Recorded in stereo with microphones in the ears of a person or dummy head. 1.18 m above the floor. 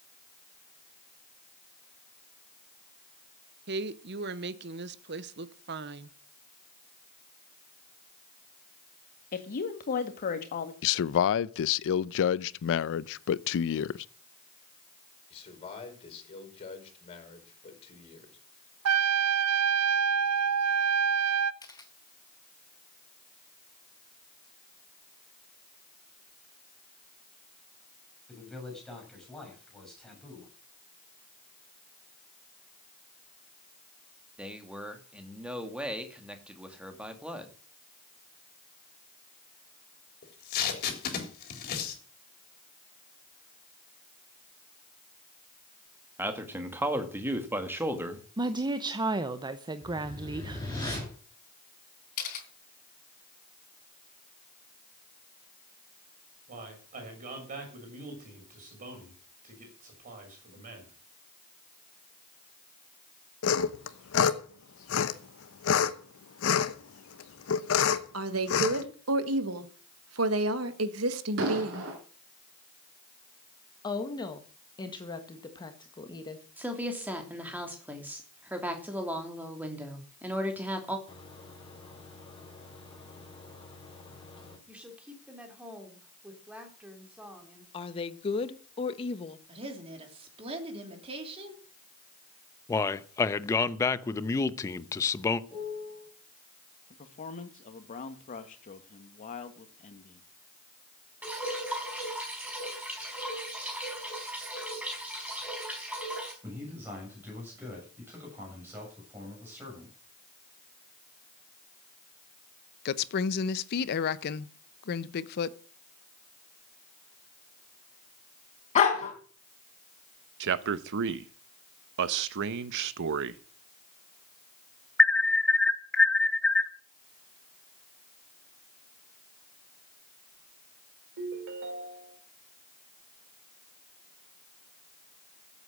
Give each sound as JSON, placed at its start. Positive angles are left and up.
{"t": 3.7, "sound": "a woman speaking", "side_deg": -55, "distance_m": 0.9}
{"t": 9.3, "sound": "a woman speaking", "side_deg": 45, "distance_m": 1.8}
{"t": 10.8, "sound": "a man speaking", "side_deg": 65, "distance_m": 0.6}
{"t": 15.3, "sound": "a man speaking", "side_deg": 35, "distance_m": 5.0}
{"t": 18.9, "sound": "a trumpet", "side_deg": -85, "distance_m": 0.5}
{"t": 21.6, "sound": "a camera shutter", "side_deg": 15, "distance_m": 1.2}
{"t": 28.3, "sound": "a man speaking", "side_deg": 0, "distance_m": 6.5}
{"t": 34.4, "sound": "a man speaking", "side_deg": -10, "distance_m": 2.0}
{"t": 40.2, "sound": "tape being pulled", "side_deg": 55, "distance_m": 4.0}
{"t": 46.2, "sound": "a man speaking", "side_deg": -15, "distance_m": 1.8}
{"t": 48.4, "sound": "a woman speaking", "side_deg": -25, "distance_m": 0.8}
{"t": 49.8, "sound": "a whoosh", "side_deg": 20, "distance_m": 9.0}
{"t": 52.2, "sound": "a camera shutter", "side_deg": 45, "distance_m": 3.5}
{"t": 56.5, "sound": "a man speaking", "side_deg": -45, "distance_m": 5.5}
{"t": 63.4, "sound": "sawing", "side_deg": 70, "distance_m": 1.0}
{"t": 68.1, "sound": "a woman speaking", "side_deg": -75, "distance_m": 1.7}
{"t": 71.4, "sound": "an explosion", "side_deg": -65, "distance_m": 4.0}
{"t": 73.8, "sound": "a woman speaking", "side_deg": 20, "distance_m": 1.6}
{"t": 76.6, "sound": "a woman speaking", "side_deg": -10, "distance_m": 3.0}
{"t": 81.1, "sound": "a microwave", "side_deg": 25, "distance_m": 3.5}
{"t": 84.7, "sound": "a woman speaking", "side_deg": -10, "distance_m": 3.0}
{"t": 87.7, "sound": "a woman speaking", "side_deg": 30, "distance_m": 1.2}
{"t": 89.5, "sound": "a woman speaking", "side_deg": -35, "distance_m": 3.0}
{"t": 92.7, "sound": "a man speaking", "side_deg": 15, "distance_m": 0.8}
{"t": 95.5, "sound": "a piano", "side_deg": 15, "distance_m": 7.5}
{"t": 96.9, "sound": "a man speaking", "side_deg": 35, "distance_m": 1.9}
{"t": 101.2, "sound": "dripping", "side_deg": -5, "distance_m": 4.5}
{"t": 106.4, "sound": "a man speaking", "side_deg": -10, "distance_m": 7.5}
{"t": 112.8, "sound": "a woman speaking", "side_deg": 55, "distance_m": 0.8}
{"t": 118.8, "sound": "a dog barking", "side_deg": 35, "distance_m": 3.5}
{"t": 120.4, "sound": "a man speaking", "side_deg": -65, "distance_m": 0.9}
{"t": 125.0, "sound": "an alarm", "side_deg": 5, "distance_m": 1.2}
{"t": 131.2, "sound": "a ringtone", "side_deg": -70, "distance_m": 2.5}